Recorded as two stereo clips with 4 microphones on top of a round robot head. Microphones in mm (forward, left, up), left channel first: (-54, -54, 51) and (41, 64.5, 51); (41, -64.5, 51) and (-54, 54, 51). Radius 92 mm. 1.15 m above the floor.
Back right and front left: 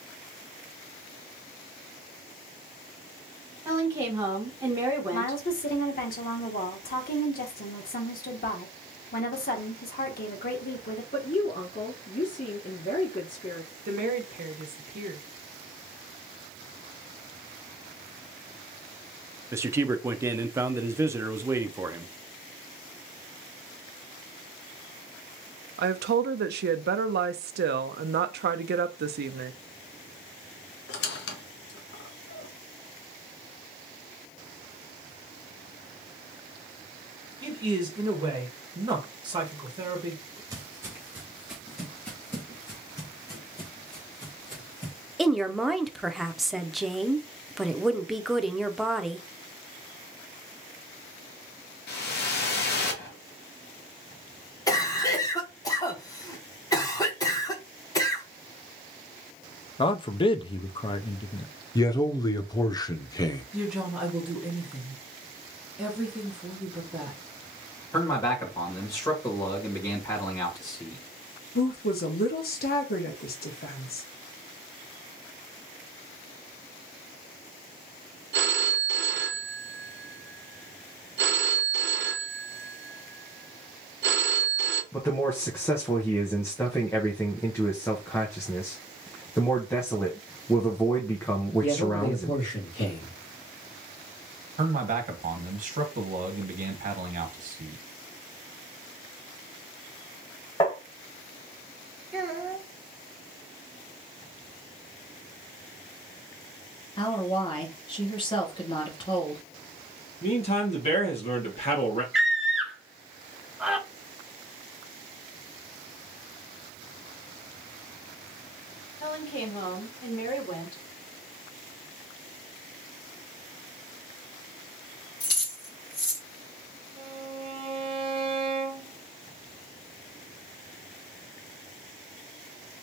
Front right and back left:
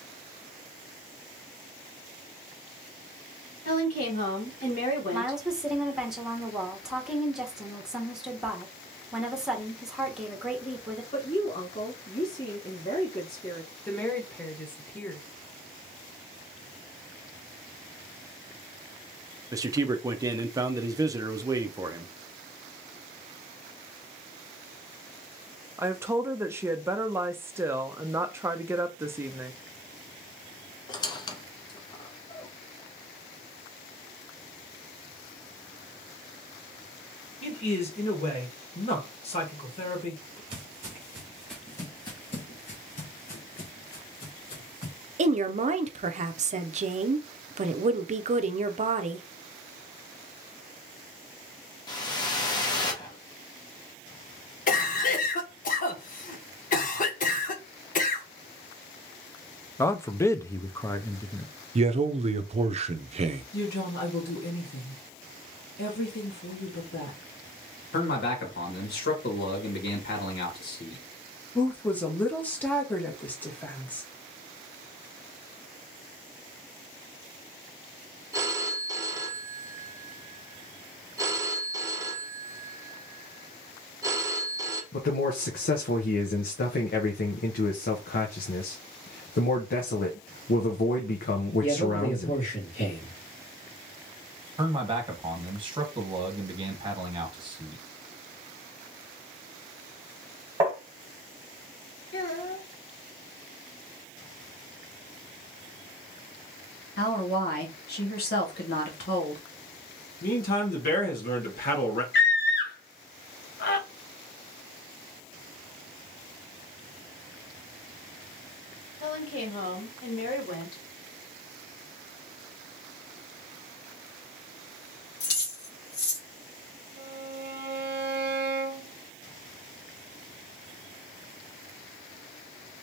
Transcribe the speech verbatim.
Helen came home, and Mary went. Miles was sitting on a bench along the wall, talking and jesting while Sumner stood by, when of a sudden his heart gave a great leap with it. But you, Uncle, you seem in very good spirits. The married pair disappeared. Mister Tebrick went in and found that his visitor was waiting for him. I have told her that she had better lie still and not try to get up this evening. It is, in a way, not psychotherapy. In your mind, perhaps, said Jane, but it wouldn't be good in your body. God forbid, he would cry indignant. Yet only a portion came. Dear John, I will do anything. Everything for you but that. Turned my back upon them, struck the lug, and began paddling out to sea. Booth was a little staggered at this defense. But the more successful he is in stuffing everything into his self-consciousness, the more desolate will the void become which Yet surrounds him. Yet only a portion came. Turned my back upon them, struck the lug, and began paddling out to sea. How or why, she herself could not have told. Meantime, the bear has learned to paddle ra- Helen came home, and Mary went.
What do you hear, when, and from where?
3.6 s a woman speaking: 20° right, 2 m
5.1 s a woman speaking: 145° right, 1.3 m
11.1 s a woman speaking: 95° right, 2 m
13.8 s a woman speaking: 30° left, 1.0 m
19.5 s a man speaking: 100° left, 0.6 m
25.8 s a woman speaking: 55° left, 0.5 m
30.9 s a squeak: 115° right, 0.6 m
37.4 s a man speaking: 5° right, 1.5 m
40.5 s footsteps: 100° left, 1.2 m; by 45.0 s 70° right, 2.5 m
45.2 s a woman speaking: 140° left, 0.6 m
51.9 s a whoosh: 115° right, 1.0 m
54.7 s a cough: 65° right, 1.2 m
59.8 s a man speaking: 110° right, 0.5 m
61.8 s a man speaking: 170° left, 0.6 m
63.5 s a woman speaking: 35° right, 1.7 m
67.9 s a man speaking: 60° right, 2 m
71.5 s a woman speaking: 130° right, 1.2 m
78.3 s a phone ringing: 60° left, 0.7 m
84.9 s a man speaking: 55° right, 0.9 m
91.6 s a man speaking: 90° right, 2.5 m
94.6 s a man speaking: 75° left, 1.3 m
100.6 s tapping: 175° right, 1.3 m
102.1 s a child speaking: 40° right, 1.9 m
107.0 s a woman speaking: 70° right, 1.6 m
110.2 s a man speaking: 80° right, 1.7 m
112.1 s a scream: 35° right, 1.2 m
119.0 s a woman speaking: 85° right, 2.5 m
125.2 s keys jangling: 65° right, 1.9 m
127.0 s a violin: 110° left, 0.8 m